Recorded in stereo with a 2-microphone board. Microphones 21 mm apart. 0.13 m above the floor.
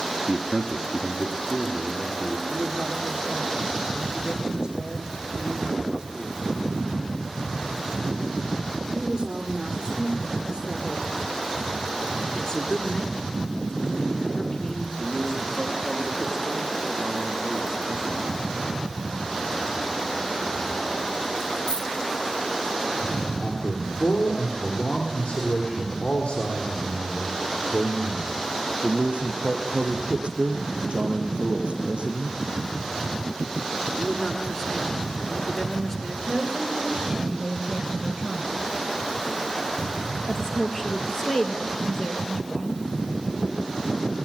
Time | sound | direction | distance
0.3 | a man speaking | 5° right (ahead or behind) | 1.2 m
2.5 | a man speaking | 30° right (ahead or behind) | 6 m
8.9 | a woman speaking | 35° right (ahead or behind) | 3 m
12.3 | a woman speaking | 45° left (ahead or behind) | 2 m
15.0 | a man speaking | 15° right (ahead or behind) | 8 m
21.7 | a dropped coin | 55° left (ahead or behind) | 1.7 m
23.4 | a man speaking | 75° left (ahead or behind) | 6.5 m
28.8 | a man speaking | 60° right (ahead or behind) | 5 m
34.0 | a man speaking | 30° left (ahead or behind) | 1.7 m
36.3 | a woman speaking | 40° right (ahead or behind) | 2 m
40.3 | a woman speaking | 30° left (ahead or behind) | 3 m